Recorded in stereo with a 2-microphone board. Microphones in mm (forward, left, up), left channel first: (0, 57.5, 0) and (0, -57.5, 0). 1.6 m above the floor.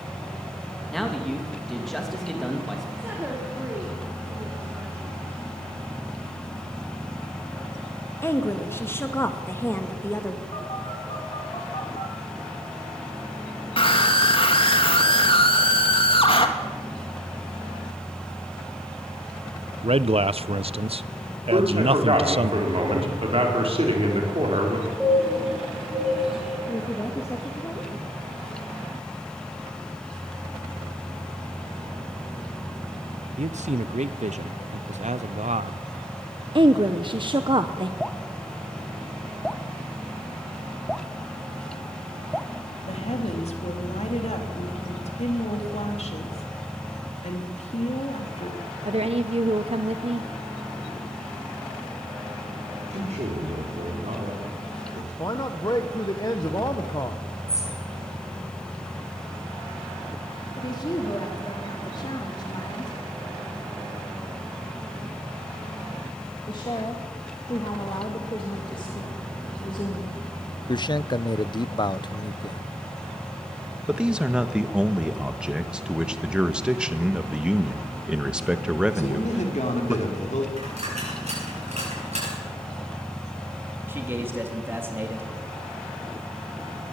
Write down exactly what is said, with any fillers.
Now the youth did justice get done twice. Angrily, she shook off the hand of the other. Red glass, for instance, adds nothing to sunburn. Moment about her sitting in the corner. He had seen a great vision. It was as of God. Angrily, she shook off the... The heavens were lighted up with continual flashes, and peal after... Are there any of you who will come with me? Why not break through the ends of all the cars? It is you who have the challenge, mind. The sheriff, who had allowed the prisoner to speak, resumed. Grushenka made a deep bow to Anupya. But these are not the only objects to which the jurisdiction of the Union, in respect to revenue... She gazed at him fascinated.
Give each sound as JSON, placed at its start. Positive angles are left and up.
{"t": 0.9, "sound": "a man speaking", "side_deg": 5, "distance_m": 2.5}
{"t": 3.0, "sound": "a woman speaking", "side_deg": -15, "distance_m": 3.0}
{"t": 8.2, "sound": "a woman speaking", "side_deg": 20, "distance_m": 2.5}
{"t": 10.5, "sound": "a phone buzzing", "side_deg": 60, "distance_m": 6.0}
{"t": 13.8, "sound": "a scream", "side_deg": 50, "distance_m": 3.0}
{"t": 19.8, "sound": "a man speaking", "side_deg": -60, "distance_m": 0.7}
{"t": 21.5, "sound": "a man speaking", "side_deg": -55, "distance_m": 5.0}
{"t": 25.0, "sound": "a bird", "side_deg": -5, "distance_m": 9.0}
{"t": 26.7, "sound": "a woman speaking", "side_deg": 25, "distance_m": 2.5}
{"t": 33.4, "sound": "a man speaking", "side_deg": -85, "distance_m": 0.7}
{"t": 36.5, "sound": "a woman speaking", "side_deg": -45, "distance_m": 0.9}
{"t": 38.0, "sound": "dripping", "side_deg": 5, "distance_m": 1.0}
{"t": 42.9, "sound": "a woman speaking", "side_deg": 70, "distance_m": 3.5}
{"t": 48.8, "sound": "a woman speaking", "side_deg": -60, "distance_m": 0.8}
{"t": 52.9, "sound": "a man speaking", "side_deg": -80, "distance_m": 5.0}
{"t": 55.2, "sound": "a man speaking", "side_deg": 35, "distance_m": 1.4}
{"t": 57.5, "sound": "a bird", "side_deg": 30, "distance_m": 6.0}
{"t": 60.6, "sound": "a woman speaking", "side_deg": 40, "distance_m": 3.0}
{"t": 66.5, "sound": "a woman speaking", "side_deg": 40, "distance_m": 2.5}
{"t": 70.7, "sound": "a man speaking", "side_deg": 40, "distance_m": 0.5}
{"t": 73.9, "sound": "a man speaking", "side_deg": -10, "distance_m": 1.4}
{"t": 79.0, "sound": "a man speaking", "side_deg": 80, "distance_m": 4.5}
{"t": 80.6, "sound": "a dropped coin", "side_deg": -70, "distance_m": 10.0}
{"t": 83.9, "sound": "a man speaking", "side_deg": -20, "distance_m": 3.5}